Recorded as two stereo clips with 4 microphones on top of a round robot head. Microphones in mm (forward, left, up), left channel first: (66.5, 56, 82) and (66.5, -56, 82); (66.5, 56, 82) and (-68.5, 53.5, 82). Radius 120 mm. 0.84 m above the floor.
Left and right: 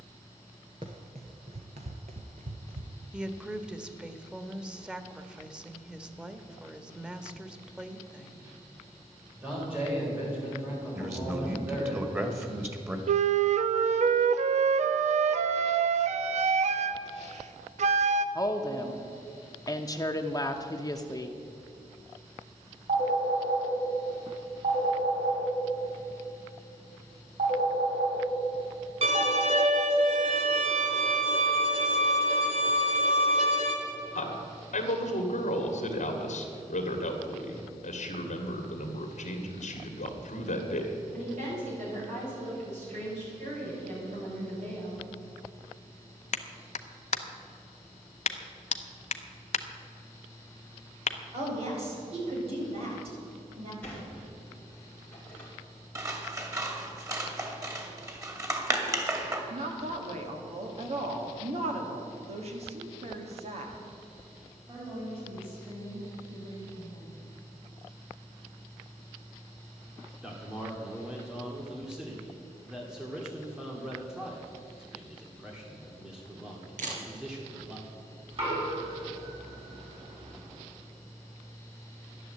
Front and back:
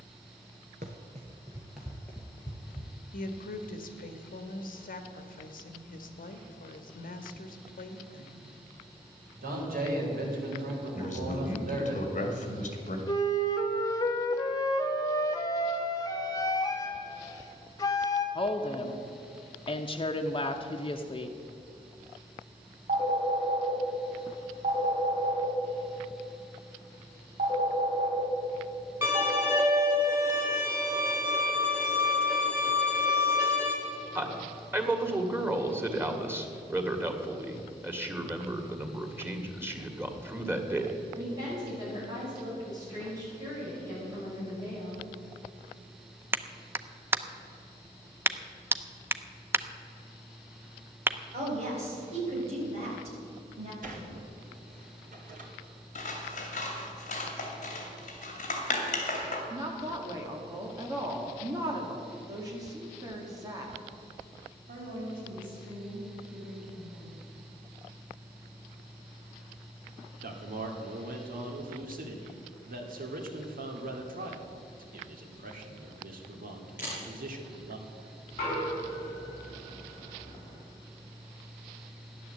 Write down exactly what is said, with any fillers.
He had proved his faithfulness, sacrificing his life for his master's plaything. John Jay and Benjamin Franklin. There is no need to telegraph, Mister Brent. Hold him. And Sheridan laughed hideously. I'm a little girl, said Alice, rather doubtfully, as she remembered the number of changes she had gone through that day. And he fancied that her eyes looked with strange fury at him from under the veil. Oh yes, he could do that. Never. Not that way, Uncle, at all. Not at all, though she seemed very sad. Her voice was strange and irritating. Doctor Martin went on with lucidity that Sir Richmond found rather trying to give his impression of Mister Blunt's position in life.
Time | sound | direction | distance
0.8 | running footsteps | 150° right | 1.0 m
3.1 | a woman speaking | 5° right | 1.3 m
9.4 | a man speaking | 170° right | 4 m
10.9 | a man speaking | 25° right | 2 m
13.1 | a flute | 65° right | 0.6 m
18.4 | a woman speaking | 40° left | 1.0 m
22.9 | a phone ringing | 130° right | 3.5 m
29.0 | a violin | 100° right | 0.6 m
34.1 | a man speaking | 110° left | 2.0 m
41.1 | a woman speaking | 110° right | 5.5 m
46.3 | a clap | 105° left | 0.7 m
51.3 | a woman speaking | 130° right | 4 m
53.8 | a sliding door | 170° left | 2.5 m
56.0 | scissors | 30° right | 2.5 m
59.5 | a woman speaking | 115° right | 2 m
64.7 | a woman speaking | 160° right | 5 m
70.2 | a man speaking | 175° right | 2 m
76.8 | a camera shutter | 100° right | 3 m
78.3 | knocking | 55° right | 6 m